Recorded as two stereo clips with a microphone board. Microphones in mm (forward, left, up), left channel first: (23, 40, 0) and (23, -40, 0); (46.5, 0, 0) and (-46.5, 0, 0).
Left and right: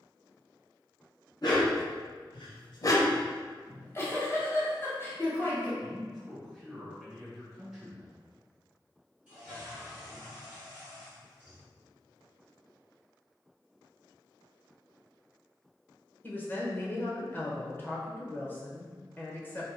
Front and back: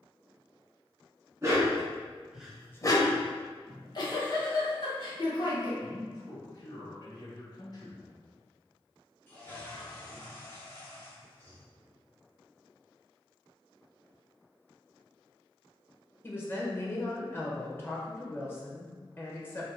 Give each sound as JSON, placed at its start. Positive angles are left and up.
{"t": 1.4, "sound": "a dog barking", "azimuth_deg": 120, "distance_m": 1.7}
{"t": 3.7, "sound": "a giggle", "azimuth_deg": 35, "distance_m": 1.4}
{"t": 5.8, "sound": "a man speaking", "azimuth_deg": -5, "distance_m": 1.6}
{"t": 9.3, "sound": "a toilet flushing", "azimuth_deg": -30, "distance_m": 1.4}
{"t": 16.2, "sound": "a woman speaking", "azimuth_deg": 45, "distance_m": 1.0}